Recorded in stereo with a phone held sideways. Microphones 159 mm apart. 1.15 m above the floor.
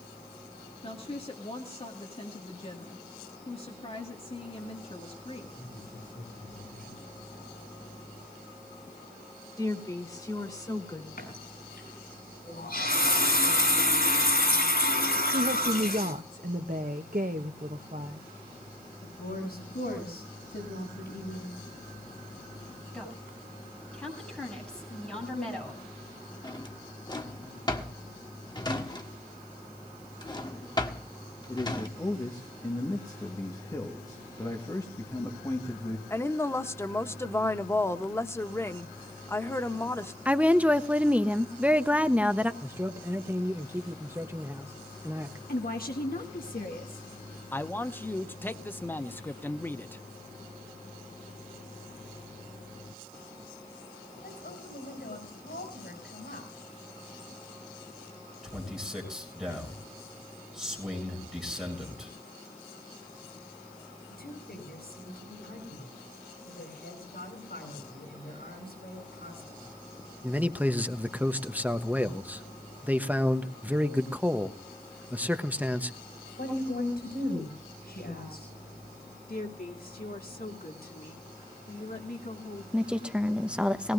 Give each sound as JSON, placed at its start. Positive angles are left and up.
{"t": 0.8, "sound": "a woman speaking", "side_deg": 35, "distance_m": 2.0}
{"t": 5.5, "sound": "a man speaking", "side_deg": 80, "distance_m": 9.0}
{"t": 9.6, "sound": "a woman speaking", "side_deg": 20, "distance_m": 4.0}
{"t": 11.2, "sound": "a running tap", "side_deg": 75, "distance_m": 7.5}
{"t": 15.3, "sound": "a woman speaking", "side_deg": -60, "distance_m": 0.8}
{"t": 19.0, "sound": "a woman speaking", "side_deg": 75, "distance_m": 8.5}
{"t": 22.9, "sound": "a woman speaking", "side_deg": 5, "distance_m": 8.0}
{"t": 26.4, "sound": "a drawer", "side_deg": 25, "distance_m": 1.6}
{"t": 31.5, "sound": "a man speaking", "side_deg": 20, "distance_m": 1.5}
{"t": 36.1, "sound": "a woman speaking", "side_deg": 15, "distance_m": 0.9}
{"t": 40.2, "sound": "a woman speaking", "side_deg": -10, "distance_m": 0.7}
{"t": 42.6, "sound": "a man speaking", "side_deg": -15, "distance_m": 0.9}
{"t": 45.5, "sound": "a woman speaking", "side_deg": 70, "distance_m": 1.8}
{"t": 47.5, "sound": "a man speaking", "side_deg": 15, "distance_m": 0.8}
{"t": 54.2, "sound": "a woman speaking", "side_deg": 90, "distance_m": 7.5}
{"t": 58.4, "sound": "a man speaking", "side_deg": -5, "distance_m": 7.0}
{"t": 64.1, "sound": "a woman speaking", "side_deg": 85, "distance_m": 8.5}
{"t": 70.2, "sound": "a man speaking", "side_deg": -10, "distance_m": 1.0}
{"t": 76.4, "sound": "a woman speaking", "side_deg": 90, "distance_m": 6.5}
{"t": 79.3, "sound": "a woman speaking", "side_deg": 65, "distance_m": 3.0}
{"t": 82.7, "sound": "a woman speaking", "side_deg": -5, "distance_m": 1.1}